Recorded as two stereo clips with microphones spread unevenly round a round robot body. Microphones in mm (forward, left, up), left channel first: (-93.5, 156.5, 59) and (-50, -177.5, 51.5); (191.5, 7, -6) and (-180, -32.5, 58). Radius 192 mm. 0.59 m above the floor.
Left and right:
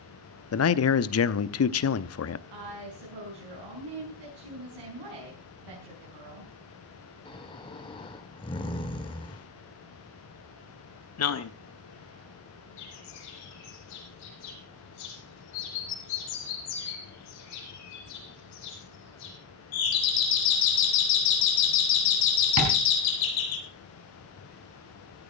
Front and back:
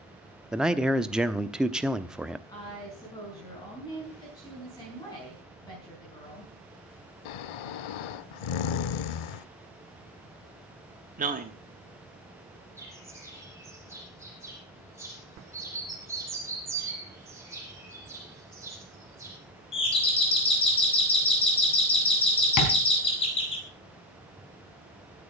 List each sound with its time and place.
0.5 s a man speaking: 85° left, 0.9 m
2.5 s a woman speaking: 75° right, 6 m
7.2 s snoring: 20° left, 0.6 m
11.2 s a man speaking: 115° left, 1.0 m
12.8 s a bird: 105° left, 5.5 m
19.7 s a doorbell: 80° left, 4 m
22.6 s tapping: 35° right, 4 m